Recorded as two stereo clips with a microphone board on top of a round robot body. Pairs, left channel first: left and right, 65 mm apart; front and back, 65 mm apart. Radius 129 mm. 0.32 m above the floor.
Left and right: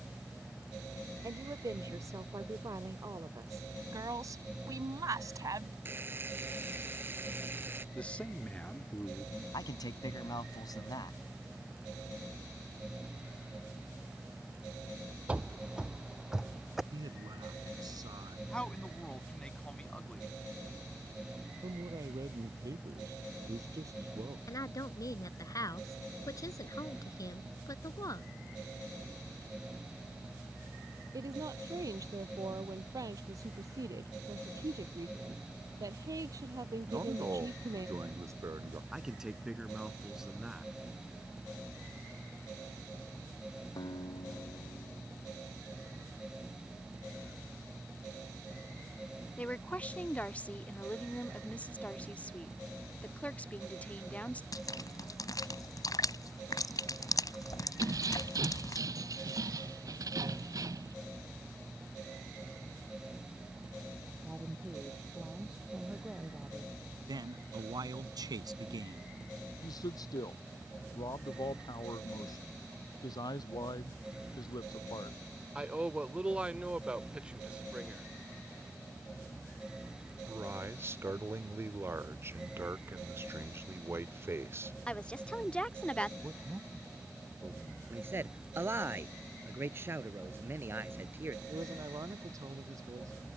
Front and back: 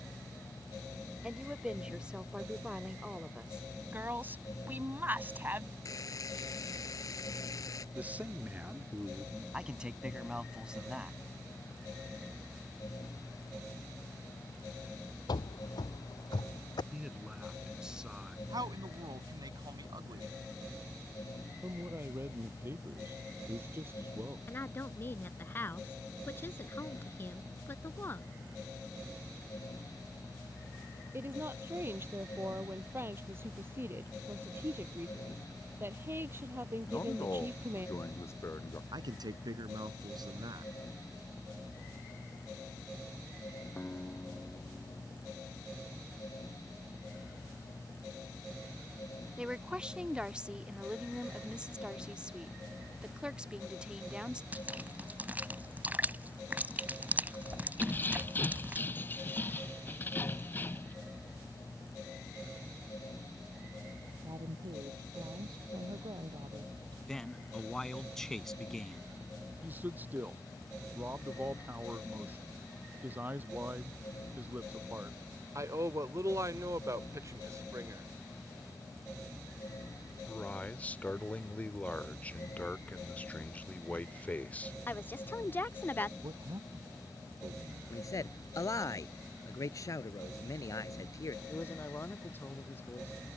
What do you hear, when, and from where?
1.2 s a woman speaking: 105° right
3.9 s a woman speaking: 120° right
5.8 s a buzzer: 35° right
8.0 s a man speaking: 140° left
9.5 s a man speaking: 105° left
15.3 s running footsteps: 20° right; by 16.8 s 5° right
16.9 s a man speaking: 100° right
18.5 s a man speaking: 165° left
21.6 s a man speaking: 125° right
24.5 s a woman speaking: 60° left
31.1 s a woman speaking: 125° right
36.9 s a man speaking: 50° right
38.9 s a man speaking: 170° right
43.8 s a guitar: 75° left
49.4 s a woman speaking: 125° left
54.5 s dripping: 115° left
57.8 s keys jangling: 60° right
64.2 s a woman speaking: 170° right
67.1 s a man speaking: 85° right
69.6 s a man speaking: 115° left
75.5 s a man speaking: 160° right
80.3 s a man speaking: 60° right
84.9 s a woman speaking: 30° left
86.2 s a man speaking: 160° right
87.9 s a man speaking: 35° right
91.5 s a man speaking: 60° right